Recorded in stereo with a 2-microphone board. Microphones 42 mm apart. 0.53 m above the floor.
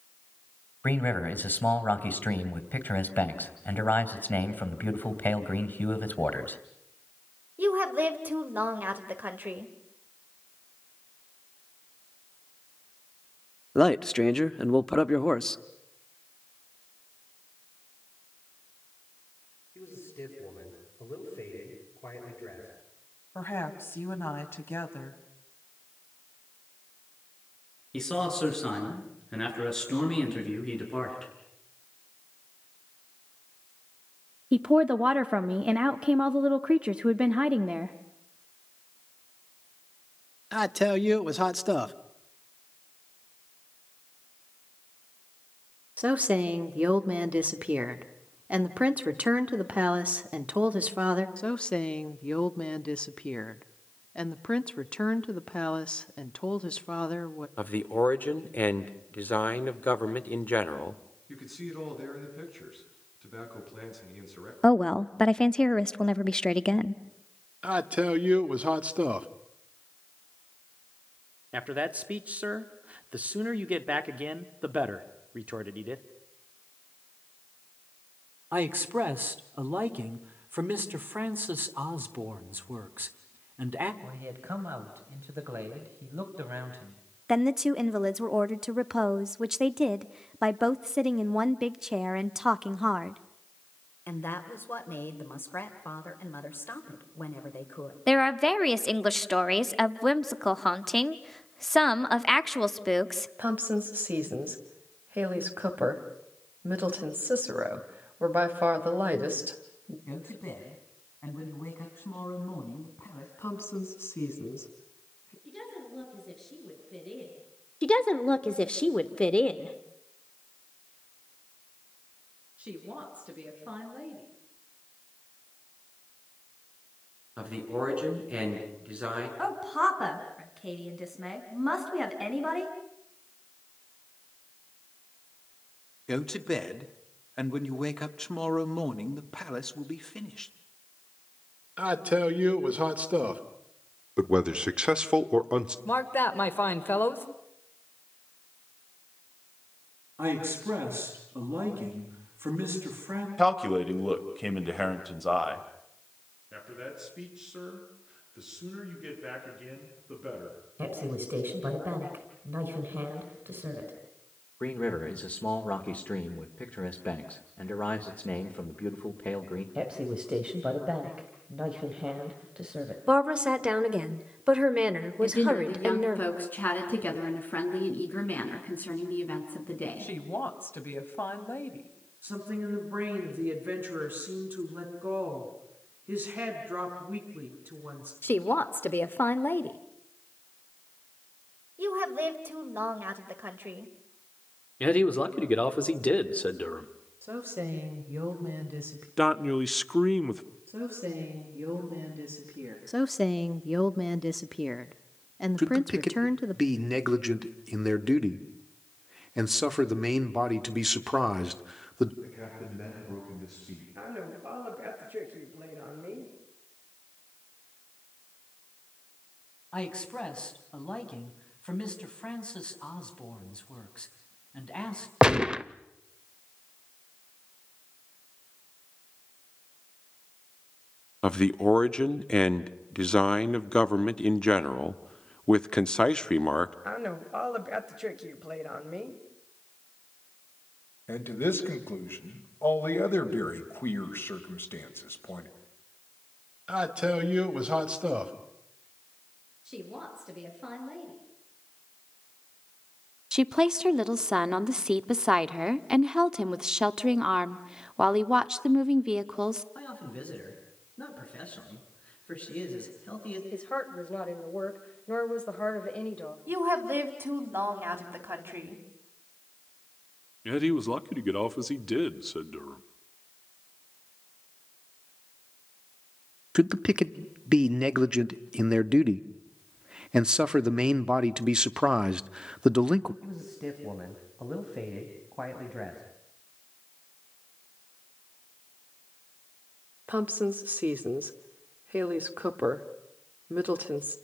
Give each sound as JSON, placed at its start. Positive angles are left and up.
{"t": 0.8, "sound": "a man speaking", "side_deg": 50, "distance_m": 2.5}
{"t": 7.6, "sound": "a woman speaking", "side_deg": -50, "distance_m": 2.0}
{"t": 13.8, "sound": "a man speaking", "side_deg": 10, "distance_m": 0.7}
{"t": 19.8, "sound": "a man speaking", "side_deg": 85, "distance_m": 9.5}
{"t": 23.4, "sound": "a woman speaking", "side_deg": 70, "distance_m": 3.5}
{"t": 27.9, "sound": "a man speaking", "side_deg": 10, "distance_m": 8.0}
{"t": 34.5, "sound": "a woman speaking", "side_deg": -25, "distance_m": 0.9}
{"t": 40.5, "sound": "a man speaking", "side_deg": -5, "distance_m": 0.7}
{"t": 46.0, "sound": "a woman speaking", "side_deg": -35, "distance_m": 1.4}
{"t": 51.4, "sound": "a woman speaking", "side_deg": 25, "distance_m": 0.8}
{"t": 57.6, "sound": "a man speaking", "side_deg": 45, "distance_m": 1.3}
{"t": 61.3, "sound": "a man speaking", "side_deg": 0, "distance_m": 6.5}
{"t": 64.6, "sound": "a woman speaking", "side_deg": 20, "distance_m": 0.7}
{"t": 67.6, "sound": "a man speaking", "side_deg": -30, "distance_m": 1.0}
{"t": 71.5, "sound": "a man speaking", "side_deg": -35, "distance_m": 1.2}
{"t": 78.5, "sound": "a man speaking", "side_deg": -50, "distance_m": 1.6}
{"t": 84.0, "sound": "a man speaking", "side_deg": -75, "distance_m": 3.0}
{"t": 87.3, "sound": "a woman speaking", "side_deg": -10, "distance_m": 0.7}
{"t": 94.1, "sound": "a woman speaking", "side_deg": 65, "distance_m": 2.5}
{"t": 98.1, "sound": "a woman speaking", "side_deg": 5, "distance_m": 0.9}
{"t": 103.4, "sound": "a woman speaking", "side_deg": -50, "distance_m": 2.5}
{"t": 110.1, "sound": "a man speaking", "side_deg": 65, "distance_m": 4.0}
{"t": 113.4, "sound": "a woman speaking", "side_deg": 75, "distance_m": 5.0}
{"t": 115.5, "sound": "a woman speaking", "side_deg": 5, "distance_m": 8.0}
{"t": 117.8, "sound": "a woman speaking", "side_deg": 25, "distance_m": 1.1}
{"t": 122.6, "sound": "a woman speaking", "side_deg": -35, "distance_m": 6.5}
{"t": 127.4, "sound": "a man speaking", "side_deg": -30, "distance_m": 7.5}
{"t": 129.4, "sound": "a woman speaking", "side_deg": -5, "distance_m": 4.5}
{"t": 136.1, "sound": "a man speaking", "side_deg": 10, "distance_m": 1.4}
{"t": 141.8, "sound": "a man speaking", "side_deg": -35, "distance_m": 1.7}
{"t": 144.2, "sound": "a man speaking", "side_deg": -25, "distance_m": 1.3}
{"t": 145.8, "sound": "a man speaking", "side_deg": 55, "distance_m": 1.9}
{"t": 150.2, "sound": "a man speaking", "side_deg": -85, "distance_m": 8.0}
{"t": 153.4, "sound": "a man speaking", "side_deg": 0, "distance_m": 2.5}
{"t": 156.5, "sound": "a man speaking", "side_deg": -15, "distance_m": 9.0}
{"t": 160.8, "sound": "a woman speaking", "side_deg": -70, "distance_m": 4.5}
{"t": 164.6, "sound": "a man speaking", "side_deg": 50, "distance_m": 1.8}
{"t": 169.8, "sound": "a woman speaking", "side_deg": -25, "distance_m": 3.0}
{"t": 173.1, "sound": "a woman speaking", "side_deg": -25, "distance_m": 1.5}
{"t": 175.2, "sound": "a woman speaking", "side_deg": 50, "distance_m": 5.0}
{"t": 180.0, "sound": "a woman speaking", "side_deg": 60, "distance_m": 3.0}
{"t": 182.2, "sound": "a woman speaking", "side_deg": -55, "distance_m": 5.5}
{"t": 188.2, "sound": "a woman speaking", "side_deg": 55, "distance_m": 1.3}
{"t": 191.8, "sound": "a woman speaking", "side_deg": -60, "distance_m": 2.5}
{"t": 194.8, "sound": "a man speaking", "side_deg": 35, "distance_m": 1.9}
{"t": 197.2, "sound": "a woman speaking", "side_deg": -65, "distance_m": 3.5}
{"t": 199.2, "sound": "a man speaking", "side_deg": 5, "distance_m": 0.7}
{"t": 200.7, "sound": "a woman speaking", "side_deg": -85, "distance_m": 8.5}
{"t": 202.9, "sound": "a woman speaking", "side_deg": 0, "distance_m": 0.6}
{"t": 205.6, "sound": "a man speaking", "side_deg": -5, "distance_m": 1.5}
{"t": 212.2, "sound": "a man speaking", "side_deg": 0, "distance_m": 10.0}
{"t": 213.9, "sound": "a man speaking", "side_deg": -60, "distance_m": 9.0}
{"t": 219.7, "sound": "a man speaking", "side_deg": 25, "distance_m": 4.0}
{"t": 225.2, "sound": "a gunshot", "side_deg": -20, "distance_m": 0.7}
{"t": 231.2, "sound": "a man speaking", "side_deg": 20, "distance_m": 0.7}
{"t": 236.8, "sound": "a man speaking", "side_deg": -10, "distance_m": 2.5}
{"t": 241.1, "sound": "a man speaking", "side_deg": 70, "distance_m": 3.0}
{"t": 246.7, "sound": "a man speaking", "side_deg": -25, "distance_m": 2.5}
{"t": 249.7, "sound": "a woman speaking", "side_deg": -15, "distance_m": 8.0}
{"t": 253.3, "sound": "a woman speaking", "side_deg": -15, "distance_m": 0.9}
{"t": 259.8, "sound": "a man speaking", "side_deg": 35, "distance_m": 8.0}
{"t": 263.5, "sound": "a woman speaking", "side_deg": 30, "distance_m": 2.5}
{"t": 266.5, "sound": "a woman speaking", "side_deg": -65, "distance_m": 3.5}
{"t": 270.4, "sound": "a man speaking", "side_deg": 5, "distance_m": 0.9}
{"t": 276.6, "sound": "a man speaking", "side_deg": -20, "distance_m": 0.6}
{"t": 283.2, "sound": "a man speaking", "side_deg": -5, "distance_m": 3.0}
{"t": 290.1, "sound": "a woman speaking", "side_deg": -45, "distance_m": 1.4}